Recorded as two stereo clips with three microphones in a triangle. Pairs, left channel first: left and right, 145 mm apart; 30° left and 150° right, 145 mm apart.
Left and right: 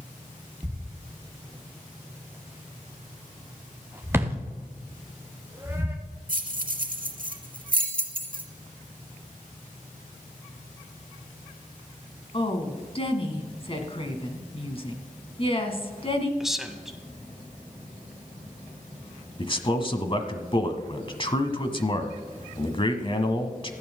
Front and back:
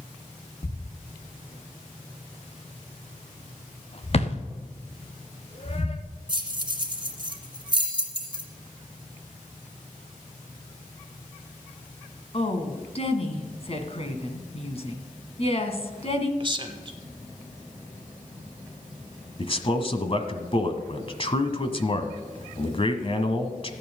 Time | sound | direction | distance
0.6 | a thud | 15° right | 2 m
6.3 | keys jangling | 95° right | 3 m
12.3 | a woman speaking | 55° left | 2 m
16.4 | a man speaking | 175° right | 1.3 m
19.4 | a man speaking | 55° left | 1.5 m